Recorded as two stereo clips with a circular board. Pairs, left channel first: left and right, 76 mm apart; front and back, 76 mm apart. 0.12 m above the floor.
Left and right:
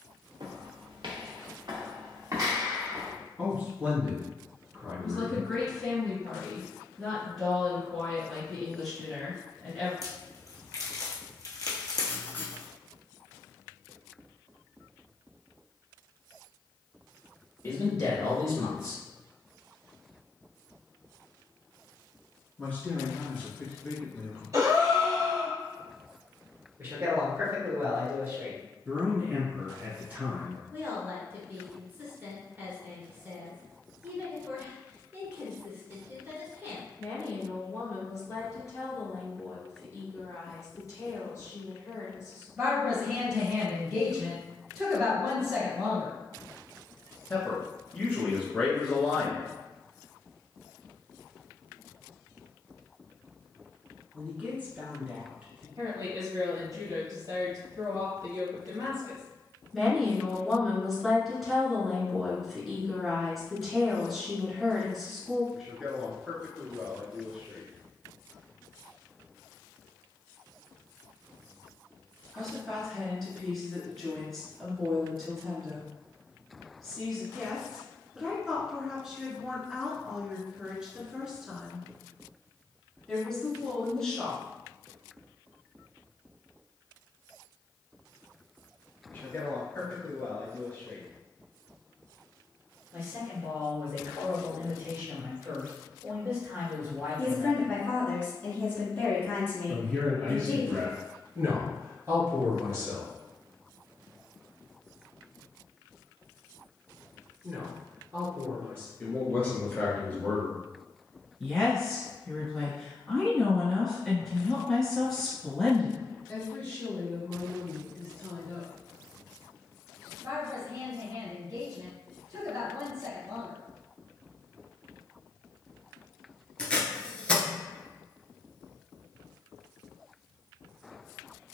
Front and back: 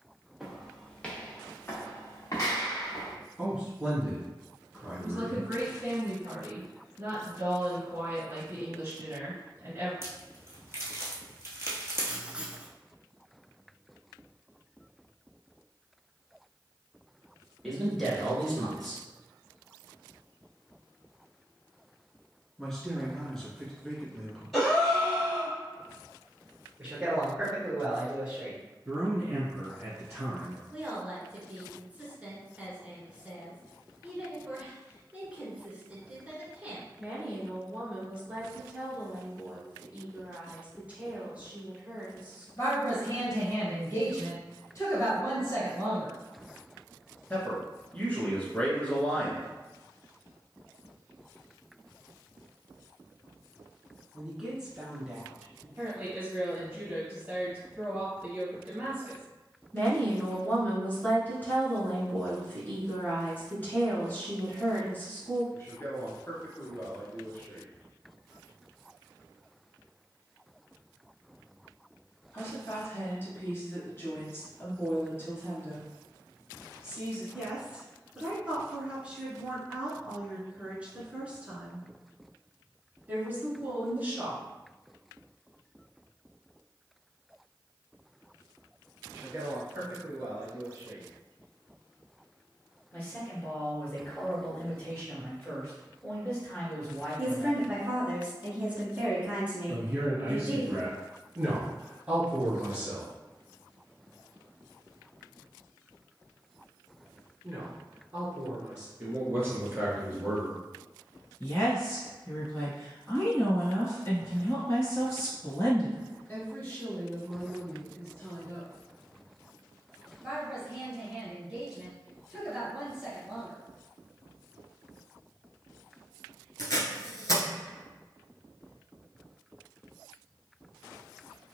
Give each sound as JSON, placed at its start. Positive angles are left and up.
{"t": 0.4, "sound": "footsteps", "azimuth_deg": -95, "distance_m": 1.0}
{"t": 3.4, "sound": "a man speaking", "azimuth_deg": -125, "distance_m": 1.4}
{"t": 5.0, "sound": "a woman speaking", "azimuth_deg": 170, "distance_m": 1.7}
{"t": 10.0, "sound": "a crack", "azimuth_deg": 130, "distance_m": 1.0}
{"t": 12.1, "sound": "writing", "azimuth_deg": 120, "distance_m": 0.5}
{"t": 17.6, "sound": "a man speaking", "azimuth_deg": 90, "distance_m": 1.6}
{"t": 22.6, "sound": "a man speaking", "azimuth_deg": 75, "distance_m": 1.1}
{"t": 24.5, "sound": "a gasp", "azimuth_deg": -85, "distance_m": 1.7}
{"t": 26.8, "sound": "a man speaking", "azimuth_deg": -115, "distance_m": 1.4}
{"t": 28.9, "sound": "a man speaking", "azimuth_deg": -140, "distance_m": 1.6}
{"t": 30.7, "sound": "a woman speaking", "azimuth_deg": -120, "distance_m": 1.4}
{"t": 37.0, "sound": "a woman speaking", "azimuth_deg": 115, "distance_m": 1.5}
{"t": 42.6, "sound": "a woman speaking", "azimuth_deg": -15, "distance_m": 1.6}
{"t": 47.3, "sound": "a man speaking", "azimuth_deg": 40, "distance_m": 1.2}
{"t": 54.1, "sound": "a woman speaking", "azimuth_deg": -110, "distance_m": 1.2}
{"t": 55.8, "sound": "a woman speaking", "azimuth_deg": -105, "distance_m": 2.0}
{"t": 59.7, "sound": "a woman speaking", "azimuth_deg": 0, "distance_m": 1.3}
{"t": 65.5, "sound": "a man speaking", "azimuth_deg": -5, "distance_m": 1.2}
{"t": 72.3, "sound": "a woman speaking", "azimuth_deg": 5, "distance_m": 1.1}
{"t": 77.3, "sound": "a woman speaking", "azimuth_deg": -145, "distance_m": 1.2}
{"t": 83.1, "sound": "a woman speaking", "azimuth_deg": 165, "distance_m": 1.1}
{"t": 89.1, "sound": "a man speaking", "azimuth_deg": 145, "distance_m": 1.5}
{"t": 92.9, "sound": "a man speaking", "azimuth_deg": -55, "distance_m": 2.0}
{"t": 97.2, "sound": "a woman speaking", "azimuth_deg": 120, "distance_m": 1.4}
{"t": 99.7, "sound": "a man speaking", "azimuth_deg": 155, "distance_m": 1.9}
{"t": 101.3, "sound": "a man speaking", "azimuth_deg": -115, "distance_m": 1.9}
{"t": 107.4, "sound": "a man speaking", "azimuth_deg": -120, "distance_m": 1.3}
{"t": 109.0, "sound": "a man speaking", "azimuth_deg": 145, "distance_m": 1.4}
{"t": 111.4, "sound": "a woman speaking", "azimuth_deg": 10, "distance_m": 1.6}
{"t": 116.3, "sound": "a woman speaking", "azimuth_deg": 35, "distance_m": 1.7}
{"t": 120.2, "sound": "a woman speaking", "azimuth_deg": -100, "distance_m": 2.0}
{"t": 126.6, "sound": "tape being pulled", "azimuth_deg": 20, "distance_m": 1.0}